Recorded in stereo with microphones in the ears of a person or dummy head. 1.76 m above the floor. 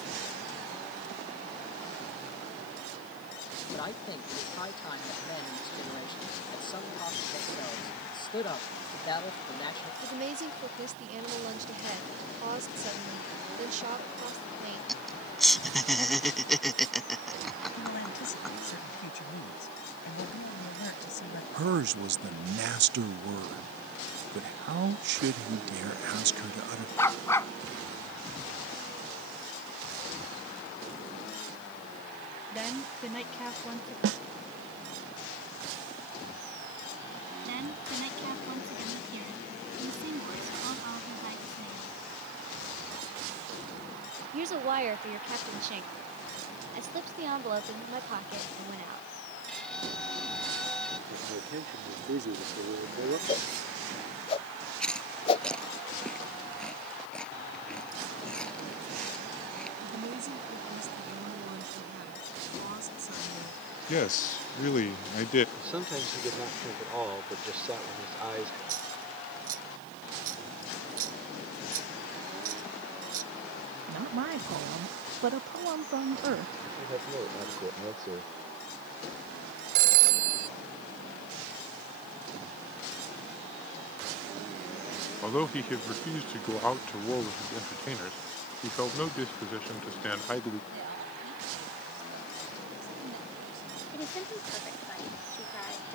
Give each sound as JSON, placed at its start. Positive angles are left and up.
{"t": 3.7, "sound": "a man speaking", "side_deg": 25}
{"t": 10.0, "sound": "a woman speaking", "side_deg": -50}
{"t": 14.9, "sound": "laughter", "side_deg": 5}
{"t": 17.8, "sound": "a man speaking", "side_deg": 70}
{"t": 21.5, "sound": "a man speaking", "side_deg": -60}
{"t": 27.0, "sound": "a dog barking", "side_deg": 15}
{"t": 32.5, "sound": "a woman speaking", "side_deg": 0}
{"t": 34.0, "sound": "a snare drum", "side_deg": -80}
{"t": 37.4, "sound": "a woman speaking", "side_deg": -70}
{"t": 44.3, "sound": "a woman speaking", "side_deg": -50}
{"t": 49.5, "sound": "a violin", "side_deg": 5}
{"t": 51.1, "sound": "a man speaking", "side_deg": -60}
{"t": 53.3, "sound": "a whoosh", "side_deg": 35}
{"t": 54.8, "sound": "chewing", "side_deg": 10}
{"t": 59.8, "sound": "a woman speaking", "side_deg": -60}
{"t": 63.9, "sound": "a man speaking", "side_deg": 50}
{"t": 65.5, "sound": "a man speaking", "side_deg": -10}
{"t": 68.7, "sound": "a dropped coin", "side_deg": -55}
{"t": 73.9, "sound": "a woman speaking", "side_deg": -70}
{"t": 76.7, "sound": "a man speaking", "side_deg": -25}
{"t": 79.8, "sound": "a phone ringing", "side_deg": -80}
{"t": 85.2, "sound": "a man speaking", "side_deg": 10}
{"t": 90.7, "sound": "a woman speaking", "side_deg": -80}
{"t": 93.9, "sound": "a woman speaking", "side_deg": 15}